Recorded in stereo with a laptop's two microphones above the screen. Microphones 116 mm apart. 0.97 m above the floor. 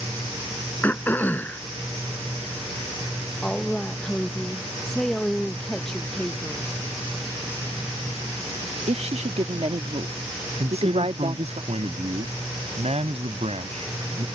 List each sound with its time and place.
0.8 s throat clearing: 15° left (ahead or behind)
3.4 s a woman speaking: 5° left (ahead or behind)
8.9 s a woman speaking: 65° right (ahead or behind)
10.6 s a man speaking: 65° right (ahead or behind)